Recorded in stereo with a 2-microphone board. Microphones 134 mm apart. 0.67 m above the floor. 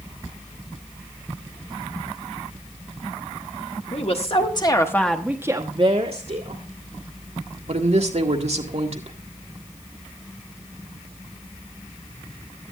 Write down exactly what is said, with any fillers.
We were so terrified, we kept very still. But in this they were disappointed.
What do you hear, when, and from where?
3.9 s a woman speaking: 55° left (ahead or behind), 1.8 m; by 6.7 s 60° right (ahead or behind), 1.9 m
7.7 s a man speaking: 55° right (ahead or behind), 1.6 m